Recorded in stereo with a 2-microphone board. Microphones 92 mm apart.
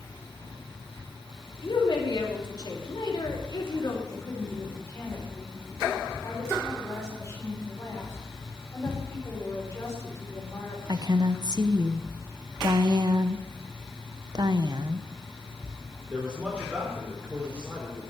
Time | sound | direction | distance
1.6 | a woman speaking | 50° left (ahead or behind) | 3 m
4.1 | a woman speaking | 30° left (ahead or behind) | 5 m
10.9 | a woman speaking | 45° right (ahead or behind) | 0.8 m
16.1 | a man speaking | 15° right (ahead or behind) | 3.5 m